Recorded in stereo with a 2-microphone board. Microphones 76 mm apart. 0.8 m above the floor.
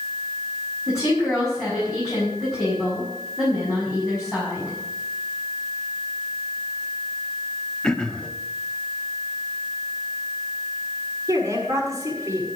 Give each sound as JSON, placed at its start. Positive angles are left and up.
{"t": 0.9, "sound": "a woman speaking", "side_deg": -10, "distance_m": 7.5}
{"t": 7.8, "sound": "throat clearing", "side_deg": 10, "distance_m": 1.2}
{"t": 11.3, "sound": "a woman speaking", "side_deg": -40, "distance_m": 6.0}